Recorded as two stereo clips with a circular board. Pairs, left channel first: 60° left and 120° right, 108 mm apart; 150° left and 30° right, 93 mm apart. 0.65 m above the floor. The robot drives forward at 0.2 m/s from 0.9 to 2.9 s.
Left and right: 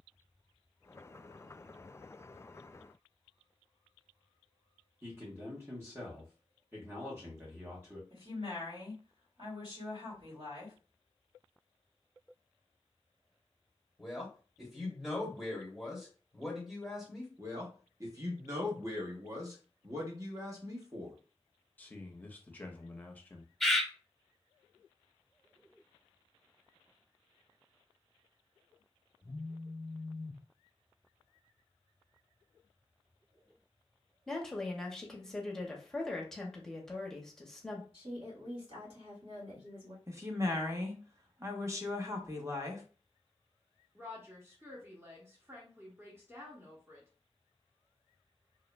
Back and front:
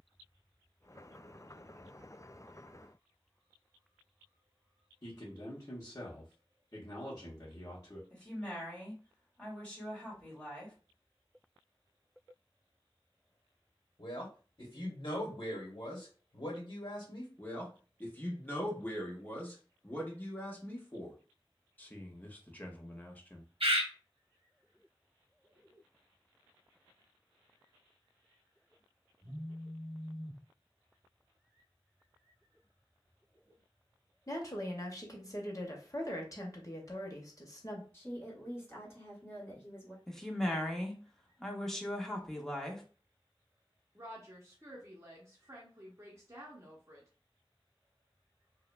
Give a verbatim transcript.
He condemned himself, acknowledging that he ought to... If you marry, I wish you a happy life. Well, if you'd known where he was, what did you ask me? Well, if you'd known where he was, what did you ask me for? Seeing this, the gentleman asked him, Naturally enough, she considered it a further attempt of the authorities to snub. She at least ought to have known that he was one. If you marry, I wish you a happy life. Roger Scurvy Legs frankly breaks down over it.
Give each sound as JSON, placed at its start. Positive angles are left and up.
{"t": 5.0, "sound": "a man speaking", "azimuth_deg": -175, "distance_m": 0.7}
{"t": 8.1, "sound": "a woman speaking", "azimuth_deg": -135, "distance_m": 1.9}
{"t": 14.0, "sound": "a man speaking", "azimuth_deg": 155, "distance_m": 0.9}
{"t": 17.4, "sound": "a man speaking", "azimuth_deg": -155, "distance_m": 0.8}
{"t": 21.8, "sound": "a man speaking", "azimuth_deg": 110, "distance_m": 0.5}
{"t": 23.6, "sound": "a bird", "azimuth_deg": -25, "distance_m": 0.7}
{"t": 29.2, "sound": "a phone buzzing", "azimuth_deg": -125, "distance_m": 1.8}
{"t": 34.3, "sound": "a woman speaking", "azimuth_deg": 140, "distance_m": 0.7}
{"t": 37.9, "sound": "a woman speaking", "azimuth_deg": -145, "distance_m": 1.9}
{"t": 40.1, "sound": "a woman speaking", "azimuth_deg": -130, "distance_m": 0.6}
{"t": 44.0, "sound": "a woman speaking", "azimuth_deg": -65, "distance_m": 0.7}